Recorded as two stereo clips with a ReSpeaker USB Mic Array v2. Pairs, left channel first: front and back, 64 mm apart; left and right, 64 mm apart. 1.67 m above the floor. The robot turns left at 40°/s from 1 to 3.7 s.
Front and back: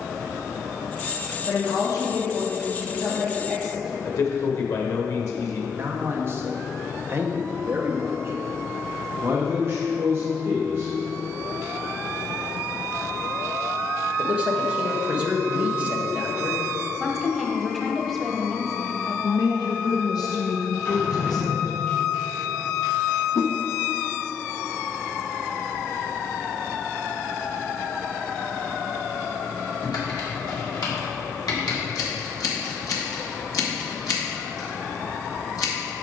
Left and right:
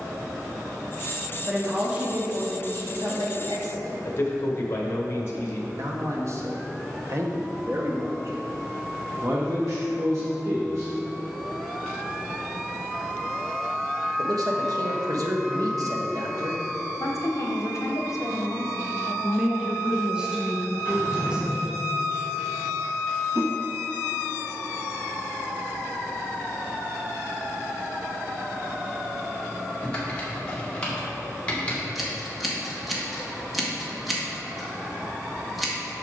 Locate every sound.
1.5 s a woman speaking: 5° right, 2.0 m; by 4.0 s 95° right, 2.0 m
4.0 s a man speaking: 40° left, 1.6 m
5.7 s a man speaking: 130° right, 1.1 m
9.2 s a man speaking: 130° right, 1.1 m
14.2 s a man speaking: 110° right, 1.2 m
17.0 s a woman speaking: 85° left, 0.9 m
19.2 s a woman speaking: 15° right, 0.8 m
20.9 s a drawer: 40° right, 2 m
23.4 s a whoosh: 40° right, 0.6 m
29.8 s typing on a keyboard: 20° left, 2 m
31.9 s scissors: straight ahead, 1.8 m